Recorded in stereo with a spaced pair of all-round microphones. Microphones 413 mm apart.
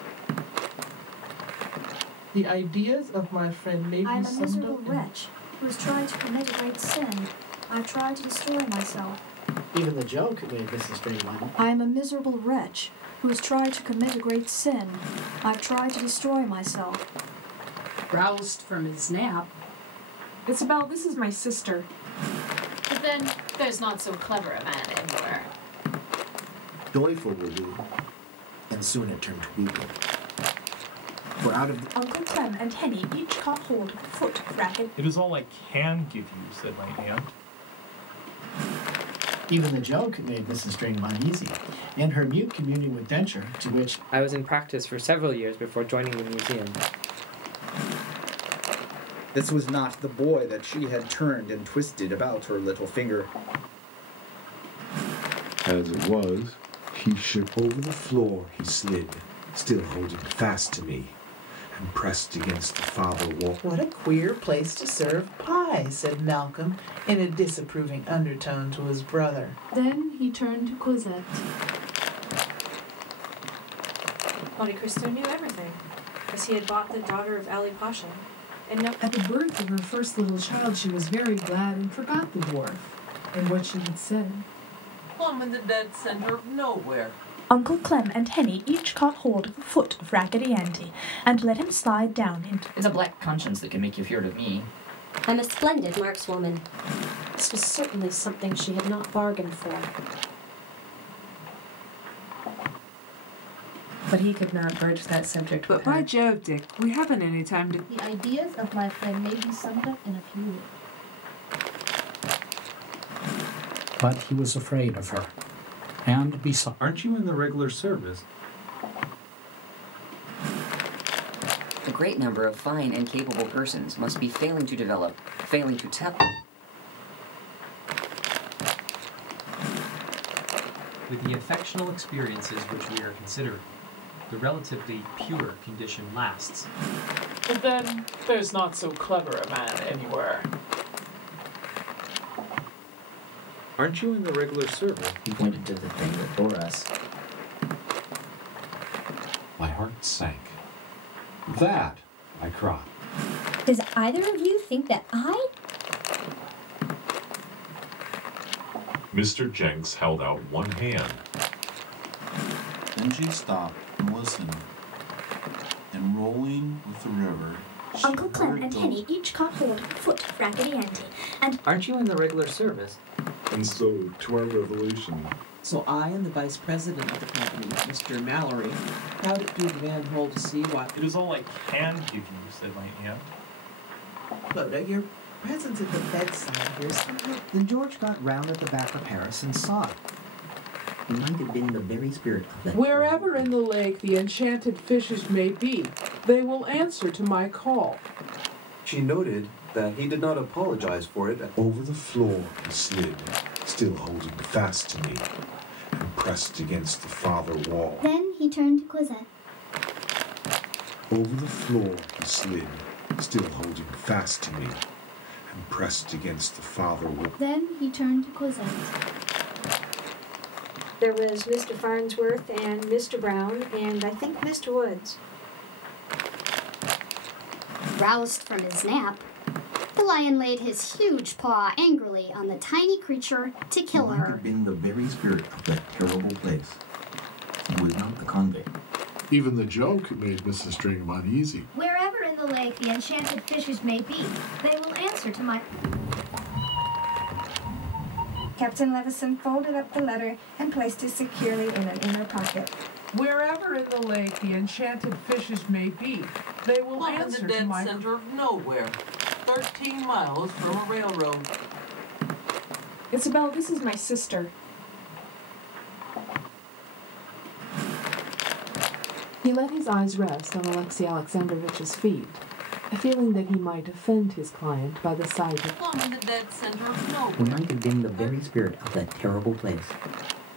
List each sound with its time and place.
2.3 s a woman speaking: 55° right (ahead or behind), 1.5 m
4.0 s a woman speaking: 65° right (ahead or behind), 1.3 m
9.7 s a man speaking: 10° right (ahead or behind), 1.4 m
11.6 s a woman speaking: 55° right (ahead or behind), 0.7 m
18.1 s a woman speaking: 30° right (ahead or behind), 1.5 m
20.5 s a woman speaking: 65° right (ahead or behind), 1.4 m
22.9 s a woman speaking: 60° left (ahead or behind), 1.1 m
26.9 s a man speaking: 45° right (ahead or behind), 0.7 m
31.9 s a woman speaking: 75° right (ahead or behind), 1.0 m
35.0 s a man speaking: 50° left (ahead or behind), 0.6 m
39.5 s a man speaking: 55° right (ahead or behind), 1.3 m
44.1 s a man speaking: 20° right (ahead or behind), 0.5 m
49.4 s a man speaking: 30° left (ahead or behind), 0.6 m
55.7 s a man speaking: 5° left (ahead or behind), 0.7 m
57.6 s a man speaking: 5° left (ahead or behind), 1.8 m
63.6 s a woman speaking: 5° right (ahead or behind), 1.5 m
69.7 s a woman speaking: 30° left (ahead or behind), 1.2 m
74.6 s a woman speaking: 40° right (ahead or behind), 1.4 m
79.0 s a woman speaking: 20° left (ahead or behind), 1.5 m
85.2 s a woman speaking: 75° right (ahead or behind), 1.0 m
87.5 s a woman speaking: 5° left (ahead or behind), 0.7 m
92.8 s a man speaking: 75° right (ahead or behind), 1.2 m
95.3 s a woman speaking: 10° right (ahead or behind), 1.4 m
97.4 s a woman speaking: 15° left (ahead or behind), 1.3 m
104.1 s a woman speaking: 70° right (ahead or behind), 1.1 m
105.7 s a woman speaking: 50° left (ahead or behind), 0.5 m
107.9 s a woman speaking: 80° right, 1.2 m
114.0 s a man speaking: 10° right (ahead or behind), 0.6 m
116.8 s a man speaking: 30° right (ahead or behind), 1.1 m
121.9 s a man speaking: 80° right, 0.7 m
126.2 s a piano: 55° left (ahead or behind), 1.0 m
131.1 s a man speaking: 50° right (ahead or behind), 1.8 m
137.5 s a woman speaking: 5° left (ahead or behind), 1.6 m
143.8 s a man speaking: 25° right (ahead or behind), 0.8 m
145.2 s a man speaking: 15° left (ahead or behind), 1.8 m
149.6 s a man speaking: 75° left (ahead or behind), 0.9 m
153.7 s a woman speaking: 15° left (ahead or behind), 0.6 m
159.1 s a man speaking: 50° right (ahead or behind), 1.6 m
163.0 s a man speaking: 70° right (ahead or behind), 0.7 m
168.0 s a woman speaking: 40° right (ahead or behind), 1.1 m
171.7 s a man speaking: 45° right (ahead or behind), 1.4 m
173.5 s a man speaking: 35° right (ahead or behind), 1.5 m
175.6 s a woman speaking: 25° right (ahead or behind), 1.6 m
180.9 s a man speaking: 70° right (ahead or behind), 1.1 m
184.5 s a woman speaking: 15° left (ahead or behind), 1.5 m
187.5 s a man speaking: 45° right (ahead or behind), 0.6 m
191.1 s a man speaking: 30° right (ahead or behind), 1.6 m
192.7 s a woman speaking: 10° right (ahead or behind), 1.0 m
198.9 s a man speaking: 5° left (ahead or behind), 1.3 m
201.6 s a man speaking: 10° right (ahead or behind), 1.5 m
208.0 s a woman speaking: 15° right (ahead or behind), 1.1 m
211.1 s a man speaking: 30° left (ahead or behind), 0.7 m
217.4 s a woman speaking: 10° left (ahead or behind), 1.3 m
221.0 s a woman speaking: centre (ahead or behind), 1.5 m
228.0 s a woman speaking: 50° left (ahead or behind), 0.6 m
233.9 s a man speaking: 55° right (ahead or behind), 1.3 m
239.3 s a man speaking: 50° left (ahead or behind), 0.7 m
241.7 s a woman speaking: 35° right (ahead or behind), 1.1 m
245.7 s a cat meowing: 15° right (ahead or behind), 1.5 m
248.6 s a woman speaking: 70° right (ahead or behind), 1.4 m
253.1 s a woman speaking: 80° left, 1.1 m
257.0 s a woman speaking: 50° right (ahead or behind), 1.5 m
263.1 s a woman speaking: 20° left (ahead or behind), 0.7 m
269.4 s a woman speaking: centre (ahead or behind), 0.6 m
275.8 s a woman speaking: 65° right (ahead or behind), 1.1 m
277.4 s a man speaking: 5° right (ahead or behind), 0.9 m